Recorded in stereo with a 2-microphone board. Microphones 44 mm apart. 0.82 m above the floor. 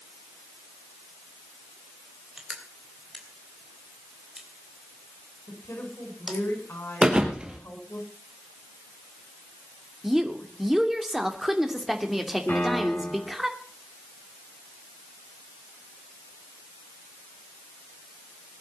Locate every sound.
2.4 s crushing: 10° right (ahead or behind), 3 m
5.5 s a woman speaking: 85° left, 6 m
7.0 s a thud: 20° right (ahead or behind), 3 m
10.0 s a woman speaking: 5° right (ahead or behind), 2.5 m
12.5 s a piano: 45° left (ahead or behind), 8 m